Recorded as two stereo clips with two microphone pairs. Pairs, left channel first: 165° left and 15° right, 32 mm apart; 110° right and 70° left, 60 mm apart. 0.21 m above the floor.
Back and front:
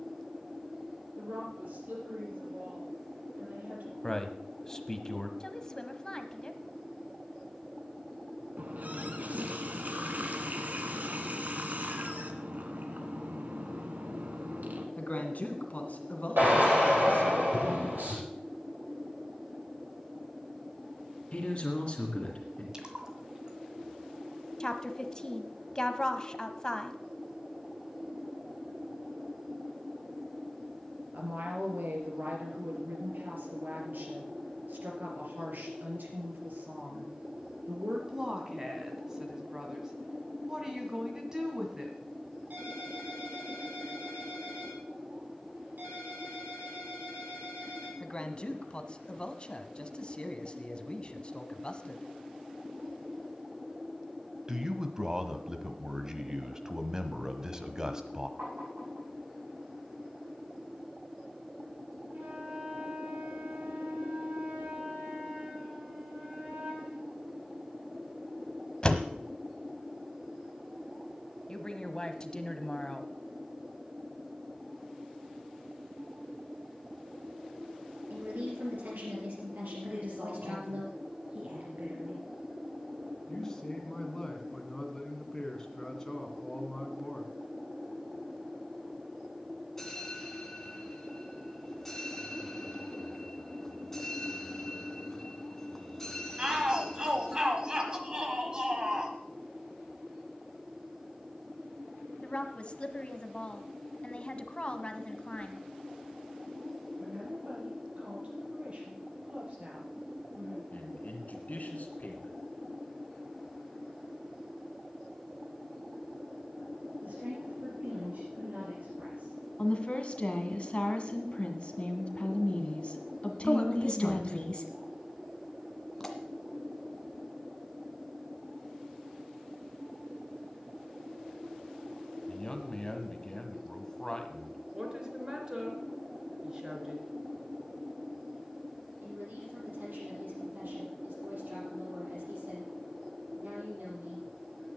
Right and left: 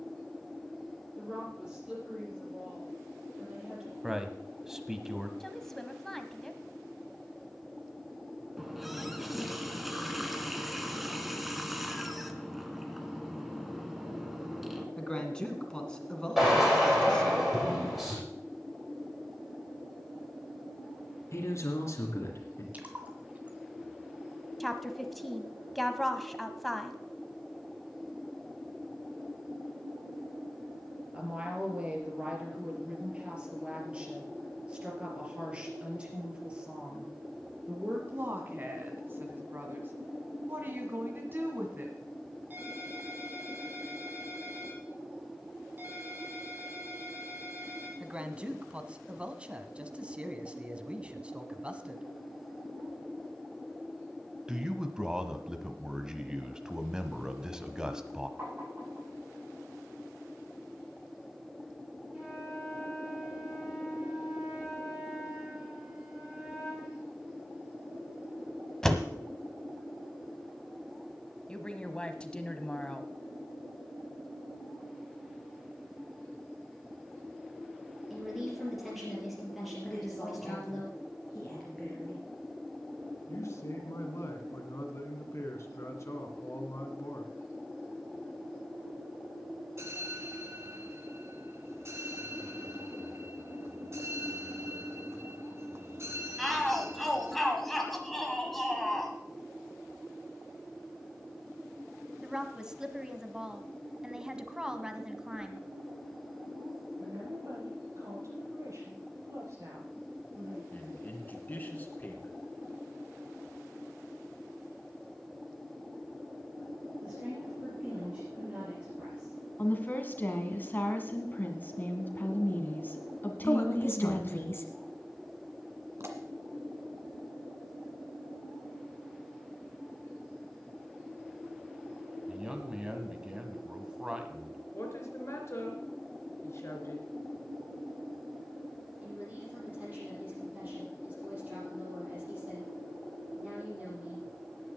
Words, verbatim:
The rock was slippery as a wall, and they had to... Right. Speak your... Shall we swim or fly, Peter? The Grand Duke wants a vault. Potatoes are also good. Chapter fifteen. Gavroche outside. A mile away, the rider who had ridden past the wagon shed struck up a harsh, untuneful song. The word blockhead, said his brothers. What are you going to do with it? The Grand Duke pots a vulture just as seriously as we should stalk a bustard. Do you withdraw the flippant words you use to a member of this august body? You bring your wife to dinner tomorrow. In relief from the tension of his confession, but it is all dropped low, he added bitterly. You saved my life by not letting the bear scratch off all my bark. Ow! Ow! Ow! Ow! The rock was slippery as a ball, and they had to crawl rather than climb. When everybody called to liberation, gloves down. An injudicious paper. On the first day, a Saracen prince named Palamedes obtained his story, please. The young man began to grow frightened. What is the matter? He shouted. In relief from the tension of his confession, his voice dropped lower as he said, Now you know me.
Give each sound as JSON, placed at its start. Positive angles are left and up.
{"t": 1.2, "sound": "a woman speaking", "azimuth_deg": -10, "distance_m": 7.5}
{"t": 4.0, "sound": "a man speaking", "azimuth_deg": 125, "distance_m": 1.0}
{"t": 5.4, "sound": "a woman speaking", "azimuth_deg": 170, "distance_m": 1.1}
{"t": 8.6, "sound": "a running tap", "azimuth_deg": -20, "distance_m": 1.5}
{"t": 15.0, "sound": "a man speaking", "azimuth_deg": 175, "distance_m": 2.0}
{"t": 16.4, "sound": "a drill", "azimuth_deg": -20, "distance_m": 7.5}
{"t": 21.3, "sound": "a man speaking", "azimuth_deg": -145, "distance_m": 3.0}
{"t": 22.7, "sound": "a splash", "azimuth_deg": 25, "distance_m": 1.9}
{"t": 24.6, "sound": "a woman speaking", "azimuth_deg": 155, "distance_m": 1.0}
{"t": 31.1, "sound": "a woman speaking", "azimuth_deg": -5, "distance_m": 3.5}
{"t": 38.1, "sound": "a woman speaking", "azimuth_deg": 45, "distance_m": 2.0}
{"t": 42.5, "sound": "a ringtone", "azimuth_deg": 10, "distance_m": 4.5}
{"t": 48.0, "sound": "a man speaking", "azimuth_deg": 125, "distance_m": 1.3}
{"t": 54.5, "sound": "a man speaking", "azimuth_deg": 10, "distance_m": 1.1}
{"t": 58.4, "sound": "tapping", "azimuth_deg": 10, "distance_m": 8.5}
{"t": 62.1, "sound": "a flute", "azimuth_deg": -10, "distance_m": 6.5}
{"t": 68.8, "sound": "a door slam", "azimuth_deg": 175, "distance_m": 1.1}
{"t": 71.5, "sound": "a woman speaking", "azimuth_deg": -165, "distance_m": 1.0}
{"t": 78.1, "sound": "a woman speaking", "azimuth_deg": -20, "distance_m": 4.0}
{"t": 79.8, "sound": "a woman speaking", "azimuth_deg": -30, "distance_m": 3.5}
{"t": 83.3, "sound": "a man speaking", "azimuth_deg": -120, "distance_m": 2.0}
{"t": 89.8, "sound": "a bell", "azimuth_deg": 90, "distance_m": 2.0}
{"t": 96.4, "sound": "a shout", "azimuth_deg": -25, "distance_m": 1.4}
{"t": 102.2, "sound": "a woman speaking", "azimuth_deg": 135, "distance_m": 1.3}
{"t": 107.0, "sound": "a woman speaking", "azimuth_deg": 35, "distance_m": 6.0}
{"t": 110.7, "sound": "a man speaking", "azimuth_deg": -170, "distance_m": 2.5}
{"t": 117.0, "sound": "a woman speaking", "azimuth_deg": 0, "distance_m": 5.0}
{"t": 119.6, "sound": "a woman speaking", "azimuth_deg": -160, "distance_m": 1.8}
{"t": 123.4, "sound": "a woman speaking", "azimuth_deg": -145, "distance_m": 1.5}
{"t": 126.0, "sound": "a pop", "azimuth_deg": 90, "distance_m": 1.7}
{"t": 132.3, "sound": "a man speaking", "azimuth_deg": 125, "distance_m": 1.6}
{"t": 134.7, "sound": "a woman speaking", "azimuth_deg": -75, "distance_m": 3.5}
{"t": 139.0, "sound": "a woman speaking", "azimuth_deg": 5, "distance_m": 7.0}